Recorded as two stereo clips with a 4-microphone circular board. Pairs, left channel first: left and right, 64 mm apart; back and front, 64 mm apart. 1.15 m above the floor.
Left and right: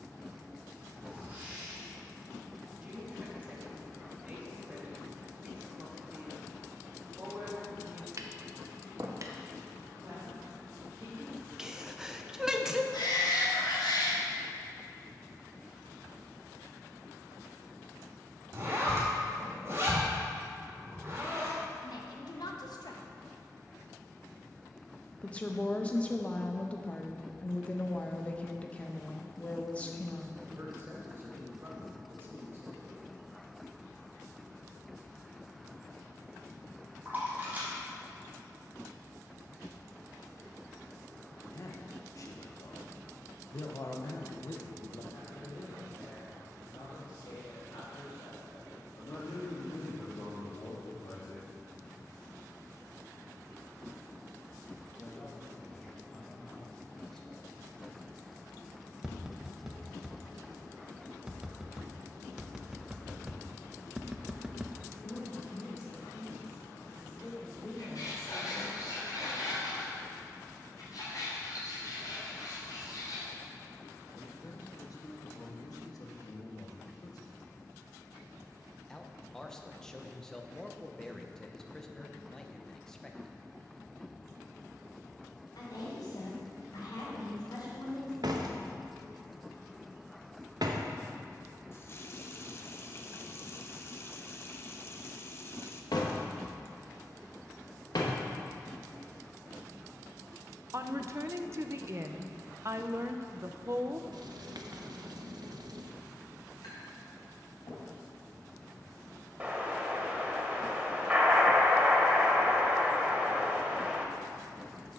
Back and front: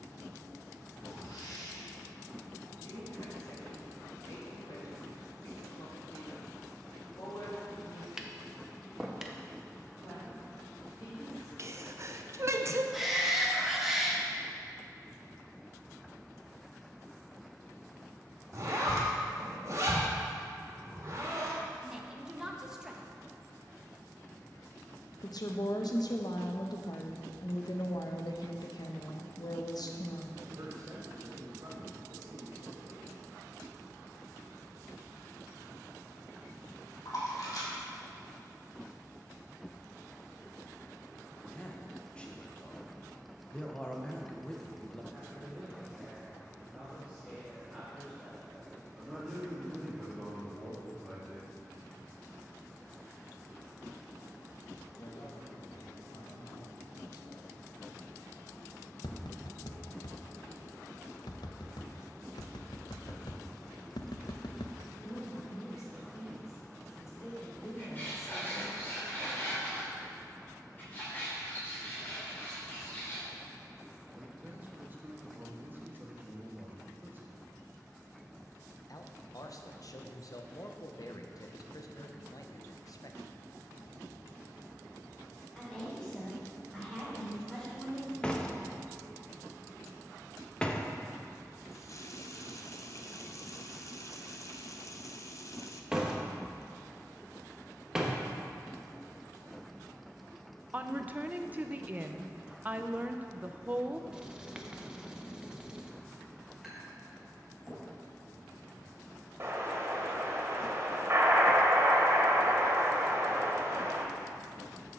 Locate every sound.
0.9 s a whoosh: 160° right, 3 m
2.8 s a woman speaking: 155° right, 2 m
8.2 s tapping: 80° right, 0.7 m
10.0 s a woman speaking: 150° right, 3.5 m
11.6 s a sneeze: 10° right, 0.5 m
12.9 s a shout: 85° left, 1.8 m
18.5 s a zipper: 40° right, 1.9 m
21.8 s a woman speaking: 80° left, 1.1 m
25.2 s a woman speaking: 160° left, 0.9 m
30.4 s a man speaking: 35° right, 1.3 m
37.0 s a splash: 155° right, 1.9 m
41.5 s a man speaking: 110° left, 1.1 m
45.1 s a man speaking: 95° left, 2.5 m
49.0 s a man speaking: 90° left, 3 m
55.0 s a man speaking: 170° left, 1.6 m
59.0 s tapping: 170° right, 0.5 m
65.0 s a woman speaking: 140° left, 3.5 m
67.8 s a squeak: 120° left, 3 m
74.1 s a man speaking: 60° left, 1.3 m
78.9 s a man speaking: 170° left, 0.7 m
85.5 s a woman speaking: 105° left, 3 m
88.2 s a door slam: 105° right, 0.7 m
91.7 s a running tap: 140° left, 0.6 m
95.9 s a door slam: 80° left, 1.1 m
100.7 s a woman speaking: 60° right, 0.5 m
104.1 s writing: 80° right, 0.7 m
106.6 s tapping: 85° left, 3.5 m
109.4 s an explosion: 30° right, 1.2 m